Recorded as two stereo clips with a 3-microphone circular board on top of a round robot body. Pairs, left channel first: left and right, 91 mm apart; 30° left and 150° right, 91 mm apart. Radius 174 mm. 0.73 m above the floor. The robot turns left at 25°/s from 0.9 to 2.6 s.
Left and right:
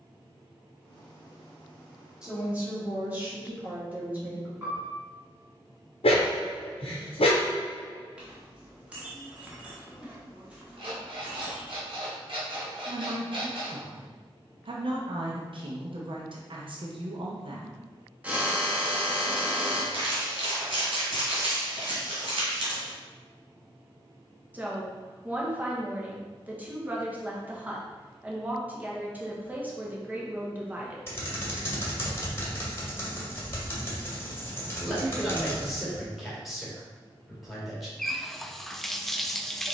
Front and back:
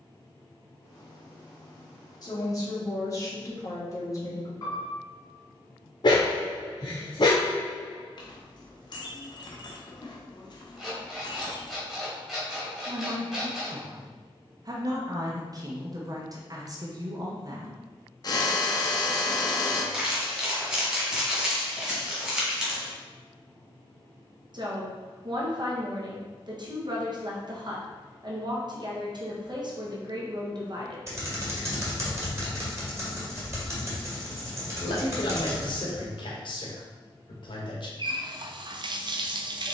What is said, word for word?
So when Sir Horace should depart, there was no good. My my good father, have not I, the king, the right to ask of you all that? So, one fine morning, the two brothers left the hut and walked together to the place where the great road divided. "Let me put on my Pacifica cap, sir," replied that gentleman.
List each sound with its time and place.
2.2 s a woman speaking: 10° right, 2 m; by 4.5 s 20° right, 2 m
4.6 s a piano: 20° right, 1.9 m
6.0 s a dog barking: 75° left, 0.7 m
8.2 s a clink: 10° right, 0.9 m
10.8 s an alarm clock: 60° right, 1.9 m
12.9 s a woman speaking: 105° right, 0.9 m
18.2 s a drill: 15° right, 1.1 m
19.9 s crumpling: 65° right, 1.9 m
24.5 s a woman speaking: 155° right, 1.3 m
31.1 s typing on a keyboard: 150° left, 1.9 m
34.8 s a man speaking: straight ahead, 1.6 m
38.0 s a running tap: straight behind, 0.5 m